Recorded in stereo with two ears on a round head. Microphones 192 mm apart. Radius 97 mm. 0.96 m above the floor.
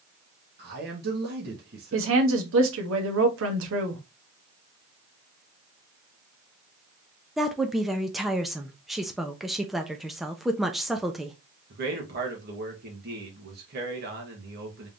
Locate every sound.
0.6 s a man speaking: 55° right (ahead or behind), 1.6 m
1.9 s a woman speaking: 70° right (ahead or behind), 1.2 m
7.4 s a woman speaking: centre (ahead or behind), 0.7 m
11.7 s a man speaking: 50° right (ahead or behind), 1.4 m